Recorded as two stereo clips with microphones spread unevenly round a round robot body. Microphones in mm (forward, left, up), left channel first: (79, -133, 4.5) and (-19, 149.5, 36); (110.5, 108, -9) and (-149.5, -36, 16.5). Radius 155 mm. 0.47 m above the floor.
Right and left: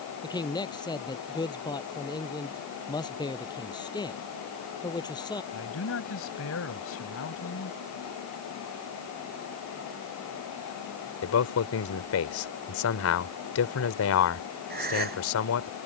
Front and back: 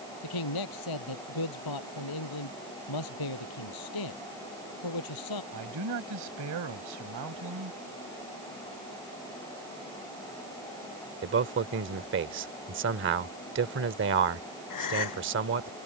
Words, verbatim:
The king next said that goods bought from England must bear the king's stamp, for which a sum... I do not despair of surmounting... They both look things in the face, and somehow, different as they are, stand for somewhat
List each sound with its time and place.
0.2 s a man speaking: 5° left
5.5 s a man speaking: 115° right
11.2 s a man speaking: 100° right
14.7 s a gasp: 50° left